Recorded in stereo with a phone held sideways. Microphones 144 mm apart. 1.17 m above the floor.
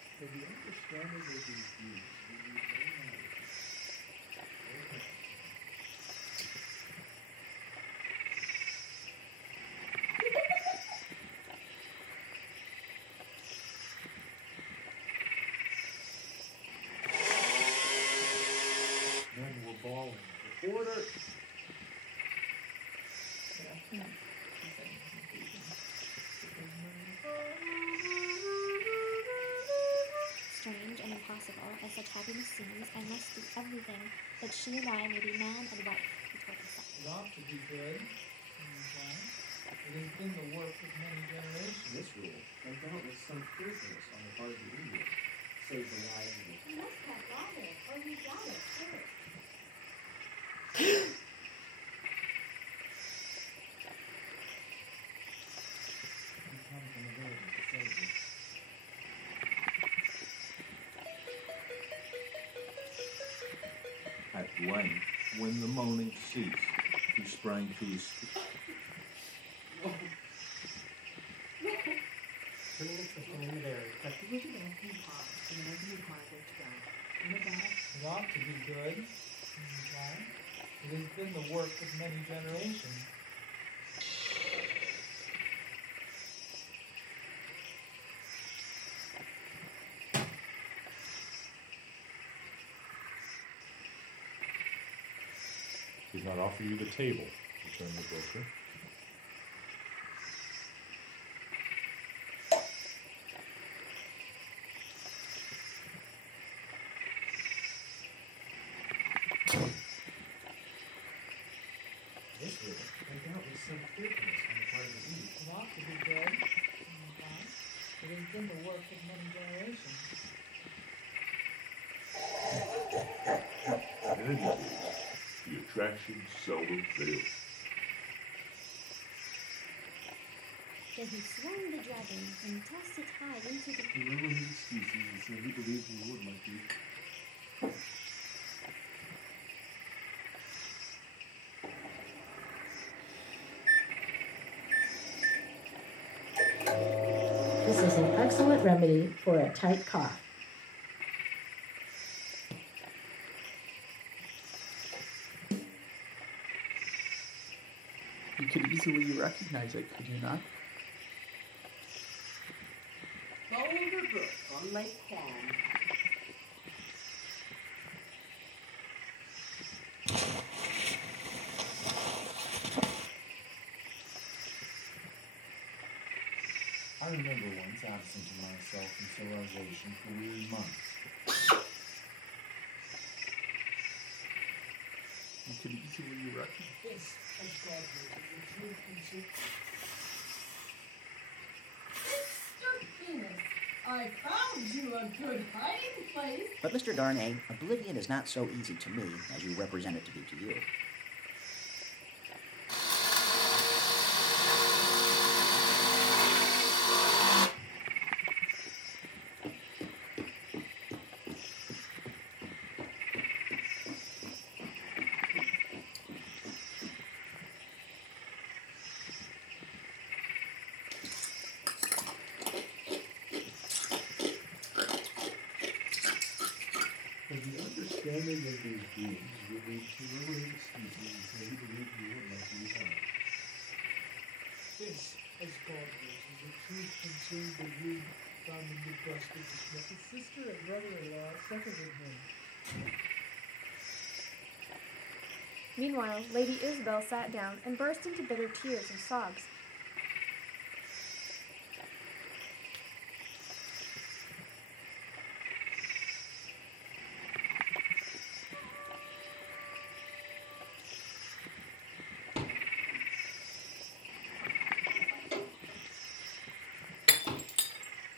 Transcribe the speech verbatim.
So the understanding of these views will be very nice. Okay. Men were bawling for order. Yeah. Strange and impossible as such happiness seems, I must do everything that she and I may be man and wife, he told himself. It ought to be good in time. It has been the work of many generations. This rule, and doubtless some fearfulness on the part of the Indian, saved the lives of it. You must have got it, or you got it first. At length, when the moaning ceased, he sprang to his feet. Oh. No. Turning the crystal in the berry, cut the wicked open pot, and then open the heart to God. And the God, it ought to be good in time. It has been the work of many generations. Did not offer you the table, returned the broker. This river, I doubt with some fearfulness on the part of the Eve. It ought to be good. It has been the work of many generations. Anyway, the attraction seldom fails. Then he swung the dragon and tossed it high into the... Remember his excuses and said he believed the Lord might be. This is an excellent remedy for a tight cough. You could easily recognize it, could you not? Boulder Brook on Lake Quam. I remember once absenting myself from civilization for weary months. You could easily recognize this as God is the true principle. Mister Penis, I found you a good hiding place. But Mister Darnay, oblivion is not so easy to me as you represent it to be to you. Understanding of these beings will lead to limited excuses and say he believed you would like to resign. This, as God wills, is a truth concerning the wound found in the breast of the smith. His sister and brother-in-law seconded him. Meanwhile, Lady Isabel sat down and burst into bitter tears and sobs.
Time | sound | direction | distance
0.2 | a man speaking | 45° right (ahead or behind) | 1.0 m
6.4 | dripping | 85° right | 4.5 m
10.2 | a giggle | 70° right (ahead or behind) | 4 m
17.0 | a blender | 70° right (ahead or behind) | 3.5 m
19.3 | a man speaking | 10° right (ahead or behind) | 1.7 m
23.5 | a woman speaking | 85° right | 4 m
27.2 | a flute | 20° right (ahead or behind) | 0.6 m
30.5 | a woman speaking | 45° left (ahead or behind) | 0.6 m
36.9 | a woman speaking | 50° right (ahead or behind) | 2.5 m
41.9 | a man speaking | 65° right (ahead or behind) | 3.5 m
46.6 | a woman speaking | 85° right | 4 m
50.7 | a gasp | 65° left (ahead or behind) | 0.8 m
56.5 | a man speaking | 10° right (ahead or behind) | 1.4 m
61.0 | a ringtone | 40° right (ahead or behind) | 1.7 m
64.3 | a man speaking | 15° right (ahead or behind) | 1.3 m
68.3 | crying | 60° right (ahead or behind) | 2.5 m
72.8 | a man speaking | centre (ahead or behind) | 1.7 m
74.2 | a woman speaking | 30° right (ahead or behind) | 1.8 m
77.9 | a woman speaking | 65° right (ahead or behind) | 4 m
84.0 | a hiss | 45° right (ahead or behind) | 0.8 m
90.1 | a door slam | 70° right (ahead or behind) | 0.8 m
96.1 | a man speaking | 60° right (ahead or behind) | 1.0 m
102.5 | dripping | 45° left (ahead or behind) | 0.9 m
109.5 | a gunshot | 30° right (ahead or behind) | 0.8 m
112.3 | a man speaking | 65° right (ahead or behind) | 5.5 m
115.4 | a woman speaking | 60° left (ahead or behind) | 1.2 m
122.1 | laughter | 20° right (ahead or behind) | 1.5 m
124.2 | a man speaking | 5° right (ahead or behind) | 1.4 m
131.0 | a woman speaking | 50° right (ahead or behind) | 0.7 m
133.9 | a man speaking | 20° left (ahead or behind) | 1.6 m
136.7 | tapping | 75° right (ahead or behind) | 2.5 m
141.6 | a microwave | 55° right (ahead or behind) | 2.5 m
147.7 | a woman speaking | 10° left (ahead or behind) | 0.9 m
152.5 | a rattle | 50° left (ahead or behind) | 1.0 m
155.5 | a snare drum | 75° right (ahead or behind) | 0.8 m
158.4 | a man speaking | 30° right (ahead or behind) | 0.7 m
163.5 | a woman speaking | 85° right | 2 m
170.1 | crumpling | 50° right (ahead or behind) | 0.6 m
177.0 | a man speaking | 55° left (ahead or behind) | 1.3 m
181.3 | a drill | 80° right | 2.5 m
185.5 | a man speaking | 25° left (ahead or behind) | 0.7 m
186.8 | a man speaking | 40° right (ahead or behind) | 2.5 m
189.3 | tearing paper | 55° right (ahead or behind) | 5 m
192.0 | a shout | 80° right | 4.5 m
196.6 | a man speaking | centre (ahead or behind) | 0.6 m
202.7 | sawing | 30° left (ahead or behind) | 1.5 m
207.6 | a thud | 70° right (ahead or behind) | 1.8 m
209.4 | footsteps | 10° left (ahead or behind) | 1.2 m
215.9 | dripping | 40° left (ahead or behind) | 0.9 m
220.9 | chewing | 45° right (ahead or behind) | 1.3 m
227.3 | a man speaking | 50° right (ahead or behind) | 1.5 m
230.0 | a man speaking | 75° right (ahead or behind) | 4.5 m
234.8 | a man speaking | 45° right (ahead or behind) | 1.8 m
239.9 | a woman speaking | 70° left (ahead or behind) | 1.1 m
242.6 | a gunshot | 55° right (ahead or behind) | 4.5 m
245.8 | a woman speaking | 15° right (ahead or behind) | 0.7 m
252.7 | a finger snap | 35° right (ahead or behind) | 1.5 m
258.5 | a trumpet | 65° right (ahead or behind) | 3 m
262.4 | a rattle | 45° right (ahead or behind) | 3 m
267.1 | breaking glass | 40° left (ahead or behind) | 1.0 m